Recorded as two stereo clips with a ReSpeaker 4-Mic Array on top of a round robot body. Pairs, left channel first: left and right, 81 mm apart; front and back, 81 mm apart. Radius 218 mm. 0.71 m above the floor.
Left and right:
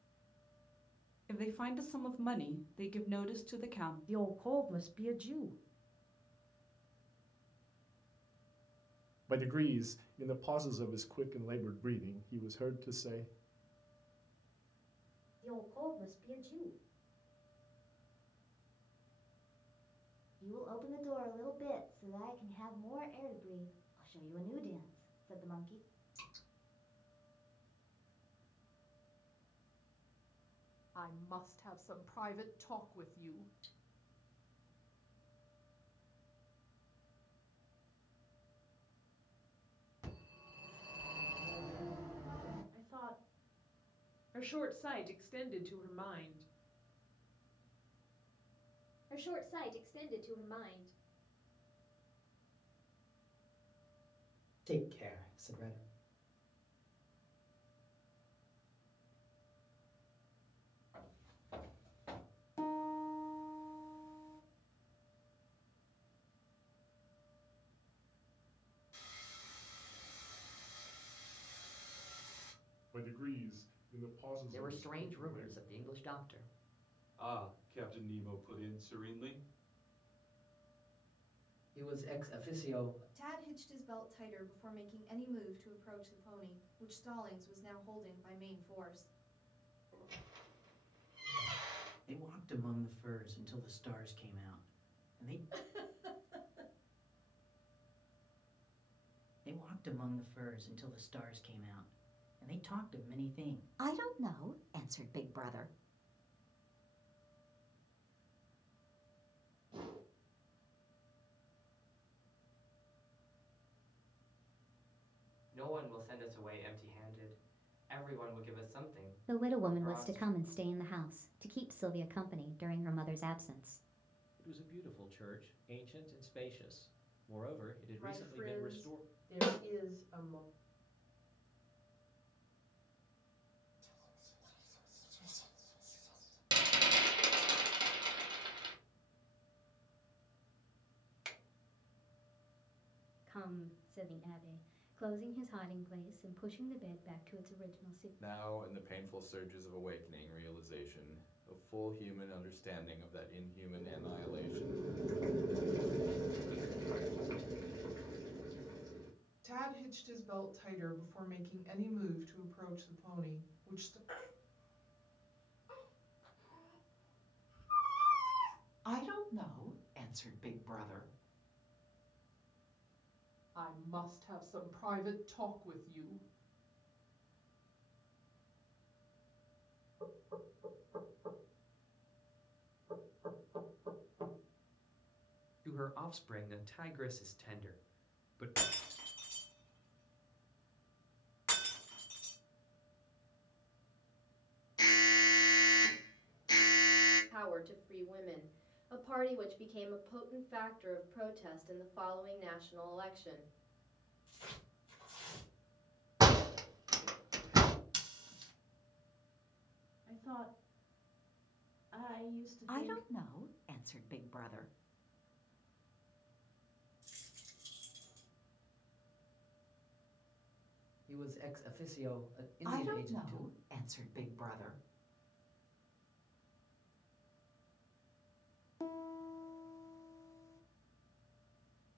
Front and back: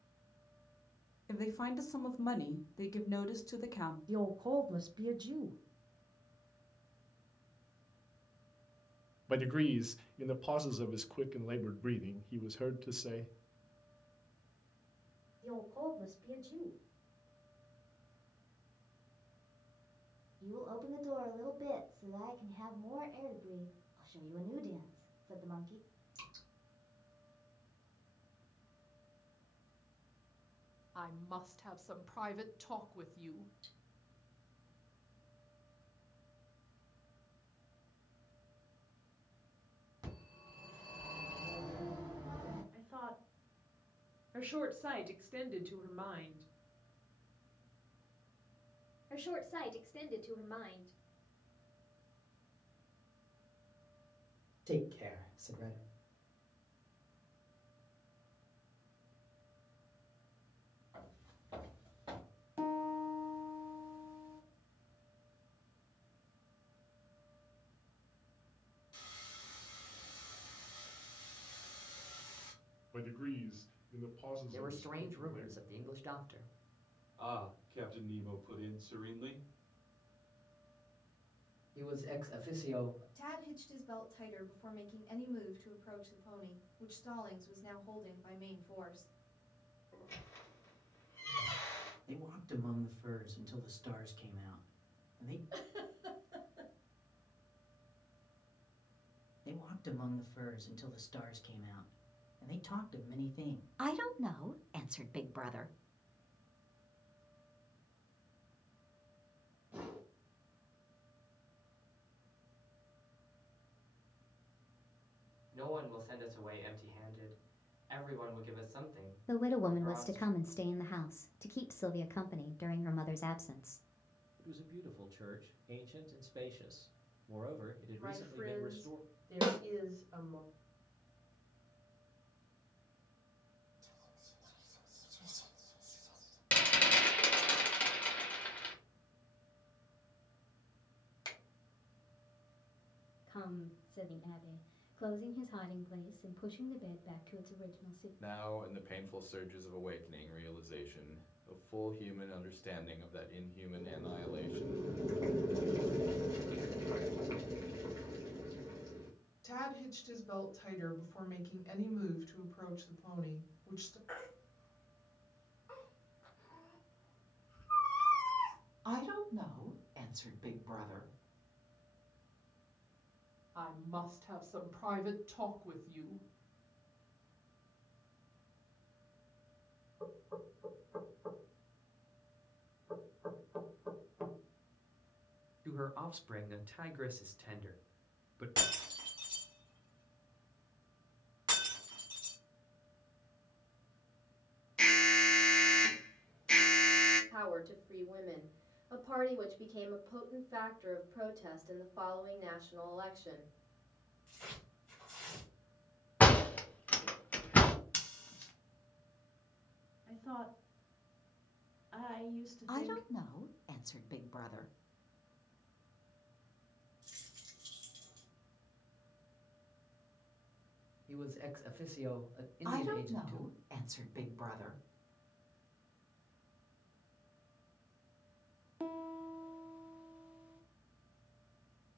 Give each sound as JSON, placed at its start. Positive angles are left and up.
{"t": 1.3, "sound": "a woman speaking", "azimuth_deg": 20, "distance_m": 0.7}
{"t": 4.1, "sound": "a woman speaking", "azimuth_deg": -165, "distance_m": 0.6}
{"t": 9.3, "sound": "a man speaking", "azimuth_deg": -95, "distance_m": 0.6}
{"t": 15.4, "sound": "a woman speaking", "azimuth_deg": -145, "distance_m": 1.7}
{"t": 20.4, "sound": "a woman speaking", "azimuth_deg": 160, "distance_m": 0.7}
{"t": 26.1, "sound": "dripping", "azimuth_deg": -145, "distance_m": 1.6}
{"t": 30.9, "sound": "a woman speaking", "azimuth_deg": 95, "distance_m": 0.6}
{"t": 33.6, "sound": "cutlery clinking", "azimuth_deg": 150, "distance_m": 1.1}
{"t": 40.0, "sound": "a phone ringing", "azimuth_deg": -140, "distance_m": 1.6}
{"t": 42.7, "sound": "a woman speaking", "azimuth_deg": -110, "distance_m": 1.1}
{"t": 44.3, "sound": "a woman speaking", "azimuth_deg": 145, "distance_m": 0.8}
{"t": 49.1, "sound": "a woman speaking", "azimuth_deg": 60, "distance_m": 0.7}
{"t": 54.7, "sound": "a man speaking", "azimuth_deg": 180, "distance_m": 1.5}
{"t": 60.9, "sound": "footsteps", "azimuth_deg": -140, "distance_m": 1.7}
{"t": 62.6, "sound": "a piano", "azimuth_deg": 135, "distance_m": 1.2}
{"t": 68.9, "sound": "sawing", "azimuth_deg": 30, "distance_m": 1.0}
{"t": 72.9, "sound": "a man speaking", "azimuth_deg": -65, "distance_m": 1.1}
{"t": 74.5, "sound": "a man speaking", "azimuth_deg": 150, "distance_m": 0.9}
{"t": 77.2, "sound": "a man speaking", "azimuth_deg": -170, "distance_m": 1.2}
{"t": 81.8, "sound": "a man speaking", "azimuth_deg": -165, "distance_m": 1.4}
{"t": 83.2, "sound": "a woman speaking", "azimuth_deg": -10, "distance_m": 1.3}
{"t": 89.9, "sound": "a squeak", "azimuth_deg": -50, "distance_m": 1.0}
{"t": 92.1, "sound": "a man speaking", "azimuth_deg": -165, "distance_m": 1.7}
{"t": 95.5, "sound": "a giggle", "azimuth_deg": -140, "distance_m": 0.9}
{"t": 99.5, "sound": "a man speaking", "azimuth_deg": -20, "distance_m": 0.9}
{"t": 103.8, "sound": "a woman speaking", "azimuth_deg": -105, "distance_m": 0.5}
{"t": 109.7, "sound": "a whoosh", "azimuth_deg": -105, "distance_m": 0.7}
{"t": 115.5, "sound": "a man speaking", "azimuth_deg": -155, "distance_m": 1.7}
{"t": 119.3, "sound": "a woman speaking", "azimuth_deg": -30, "distance_m": 0.5}
{"t": 124.4, "sound": "a man speaking", "azimuth_deg": 170, "distance_m": 0.7}
{"t": 128.0, "sound": "a woman speaking", "azimuth_deg": -135, "distance_m": 1.5}
{"t": 129.4, "sound": "a snare drum", "azimuth_deg": 165, "distance_m": 1.0}
{"t": 133.8, "sound": "whispering", "azimuth_deg": -145, "distance_m": 1.7}
{"t": 136.5, "sound": "a rattle", "azimuth_deg": -65, "distance_m": 0.9}
{"t": 141.2, "sound": "a finger snap", "azimuth_deg": -5, "distance_m": 1.4}
{"t": 143.3, "sound": "a woman speaking", "azimuth_deg": -10, "distance_m": 0.8}
{"t": 148.2, "sound": "a man speaking", "azimuth_deg": 50, "distance_m": 0.9}
{"t": 153.8, "sound": "boiling", "azimuth_deg": -135, "distance_m": 1.5}
{"t": 159.4, "sound": "a woman speaking", "azimuth_deg": -35, "distance_m": 1.4}
{"t": 164.1, "sound": "a baby crying", "azimuth_deg": 70, "distance_m": 0.5}
{"t": 168.8, "sound": "a woman speaking", "azimuth_deg": 180, "distance_m": 1.3}
{"t": 173.6, "sound": "a woman speaking", "azimuth_deg": -120, "distance_m": 1.2}
{"t": 180.0, "sound": "knocking", "azimuth_deg": -100, "distance_m": 1.0}
{"t": 185.7, "sound": "a man speaking", "azimuth_deg": 150, "distance_m": 0.9}
{"t": 188.6, "sound": "breaking glass", "azimuth_deg": 155, "distance_m": 1.2}
{"t": 194.8, "sound": "an alarm", "azimuth_deg": 80, "distance_m": 0.7}
{"t": 197.3, "sound": "a woman speaking", "azimuth_deg": -165, "distance_m": 1.4}
{"t": 204.3, "sound": "tearing paper", "azimuth_deg": 75, "distance_m": 0.7}
{"t": 206.2, "sound": "a door slam", "azimuth_deg": -65, "distance_m": 0.7}
{"t": 207.9, "sound": "scissors", "azimuth_deg": -65, "distance_m": 0.6}
{"t": 210.1, "sound": "a woman speaking", "azimuth_deg": -95, "distance_m": 1.0}
{"t": 212.7, "sound": "a woman speaking", "azimuth_deg": 30, "distance_m": 0.5}
{"t": 217.0, "sound": "keys jangling", "azimuth_deg": -140, "distance_m": 1.0}
{"t": 221.1, "sound": "a man speaking", "azimuth_deg": -125, "distance_m": 0.9}
{"t": 222.7, "sound": "a woman speaking", "azimuth_deg": -135, "distance_m": 1.1}
{"t": 228.8, "sound": "a piano", "azimuth_deg": 120, "distance_m": 0.5}